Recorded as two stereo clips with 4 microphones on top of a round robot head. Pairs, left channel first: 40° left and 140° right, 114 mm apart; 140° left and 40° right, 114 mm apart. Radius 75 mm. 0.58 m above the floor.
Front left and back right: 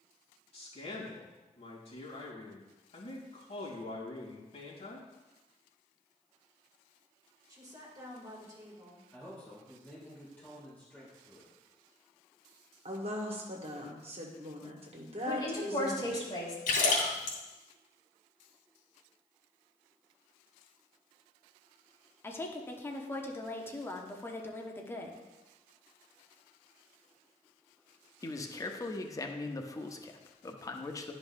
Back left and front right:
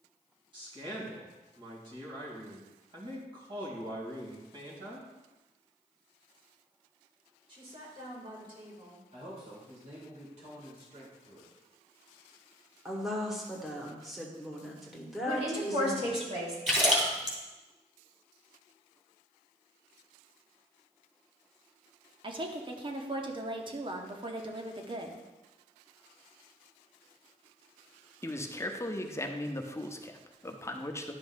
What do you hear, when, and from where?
0.5 s a man speaking: 5° left, 3 m
7.5 s a woman speaking: 80° right, 2.5 m
9.1 s a man speaking: 35° right, 3 m
12.8 s a woman speaking: 130° right, 1.6 m
15.2 s a woman speaking: 15° right, 4 m
16.7 s a splash: 50° left, 3 m
22.2 s a woman speaking: 25° right, 1.1 m
28.2 s a man speaking: 85° left, 0.8 m